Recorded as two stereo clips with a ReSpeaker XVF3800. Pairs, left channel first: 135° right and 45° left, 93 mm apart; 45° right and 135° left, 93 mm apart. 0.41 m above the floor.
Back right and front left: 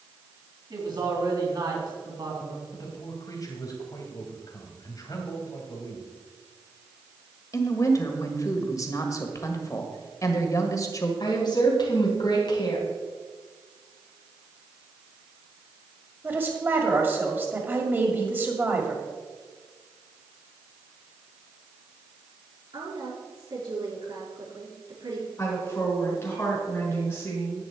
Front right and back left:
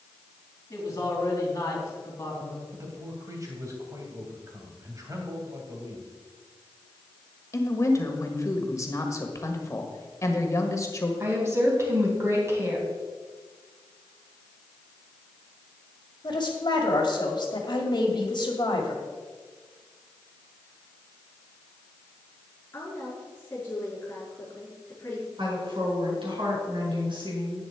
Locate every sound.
0.7 s a man speaking: 10° left, 3 m
2.7 s a man speaking: straight behind, 2.5 m
7.5 s a woman speaking: 95° right, 1.6 m
11.2 s a woman speaking: 170° right, 3.5 m
16.2 s a woman speaking: 20° right, 2 m
22.7 s a woman speaking: 20° left, 5 m
25.4 s a woman speaking: 165° left, 5 m